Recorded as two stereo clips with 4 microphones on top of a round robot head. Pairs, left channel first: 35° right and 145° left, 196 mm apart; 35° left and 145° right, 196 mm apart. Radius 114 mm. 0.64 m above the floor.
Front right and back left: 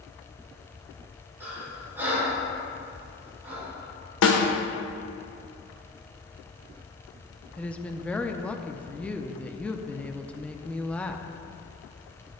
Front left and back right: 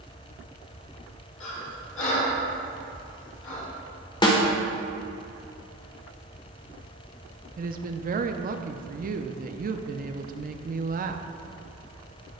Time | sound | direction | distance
1.4 | breathing | 65° left | 3.5 m
4.2 | a snare drum | 30° right | 1.3 m
7.6 | a woman speaking | 120° right | 0.7 m